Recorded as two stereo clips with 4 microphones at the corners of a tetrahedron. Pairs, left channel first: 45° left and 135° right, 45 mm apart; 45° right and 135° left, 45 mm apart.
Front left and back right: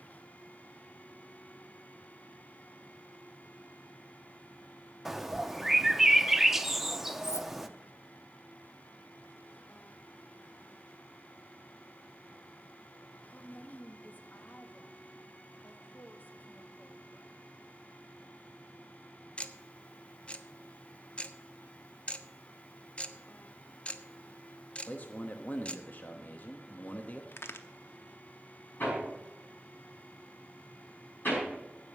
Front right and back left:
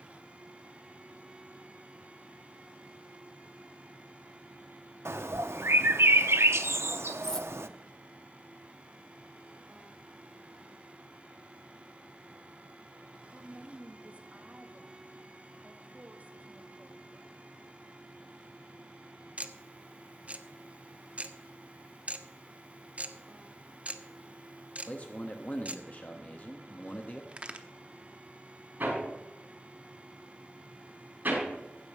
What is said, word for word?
Place one at one end of the Schaubnesium and one at the other.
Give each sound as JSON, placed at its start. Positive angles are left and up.
{"t": 5.0, "sound": "a bird", "azimuth_deg": 140, "distance_m": 0.5}
{"t": 7.2, "sound": "cutlery clinking", "azimuth_deg": 30, "distance_m": 0.9}
{"t": 13.3, "sound": "a woman speaking", "azimuth_deg": 85, "distance_m": 1.1}
{"t": 19.4, "sound": "ticking", "azimuth_deg": 95, "distance_m": 0.6}
{"t": 24.9, "sound": "a man speaking", "azimuth_deg": 0, "distance_m": 0.8}
{"t": 27.3, "sound": "a crack", "azimuth_deg": 70, "distance_m": 0.7}
{"t": 28.8, "sound": "hammering", "azimuth_deg": 85, "distance_m": 6.5}